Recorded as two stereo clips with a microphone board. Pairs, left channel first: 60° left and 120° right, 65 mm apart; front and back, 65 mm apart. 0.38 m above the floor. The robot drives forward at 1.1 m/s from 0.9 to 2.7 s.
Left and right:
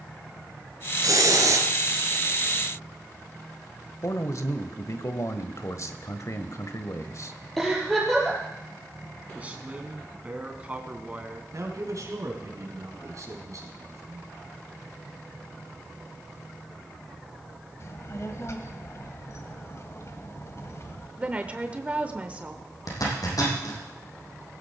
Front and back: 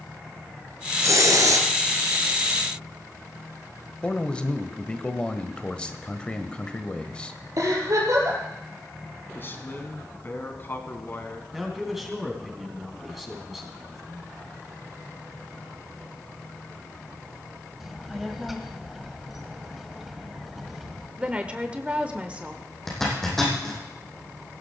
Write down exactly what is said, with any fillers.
Orna was moved with equal longing towards the country and country ways. The slim, bare copper wire. Now give us your opinion, Melody, said Missus Buffum. I don't know. Then I tried to rouse myself.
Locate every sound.
1.0 s a hiss: 145° right, 1.9 m; by 1.7 s 155° right, 2.5 m
4.0 s a man speaking: 70° left, 1.5 m
7.6 s a giggle: 150° left, 6 m
9.3 s a man speaking: 55° right, 2.5 m
11.5 s a man speaking: 95° right, 4 m
17.8 s a child speaking: 95° left, 1.7 m
21.2 s a woman speaking: 145° right, 1.0 m
22.9 s a zipper: 85° left, 5 m